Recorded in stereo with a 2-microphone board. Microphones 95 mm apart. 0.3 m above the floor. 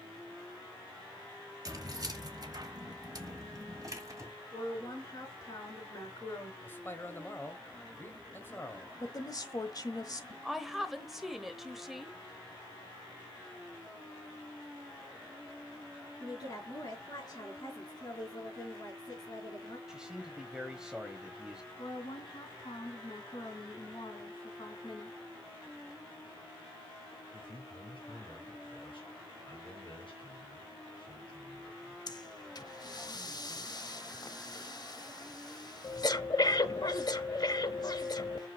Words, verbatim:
Or one half pound of macaroni. Spider on the morrow, grief and sorrow. But the misfortune of sp- I haven't seen it, you see. Make it up north, watch how the peasants kill these little things like six-legged iguanas. She seemed to be very sorry that he is... Boil one half pound of macaroni in water for five minutes. If you go to the market first, and then last time, something...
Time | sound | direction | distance
1.6 | keys jangling | 40° right (ahead or behind) | 1.3 m
4.5 | a woman speaking | 40° left (ahead or behind) | 5 m
6.6 | a man speaking | 25° left (ahead or behind) | 1.3 m
9.0 | a woman speaking | 40° left (ahead or behind) | 1.2 m
10.4 | a woman speaking | 5° right (ahead or behind) | 0.9 m
16.2 | a woman speaking | 45° left (ahead or behind) | 4.5 m
19.9 | a man speaking | 5° right (ahead or behind) | 1.2 m
21.8 | a woman speaking | 65° left (ahead or behind) | 2.5 m
27.3 | a man speaking | 60° left (ahead or behind) | 4.5 m
32.1 | breathing | 45° left (ahead or behind) | 0.6 m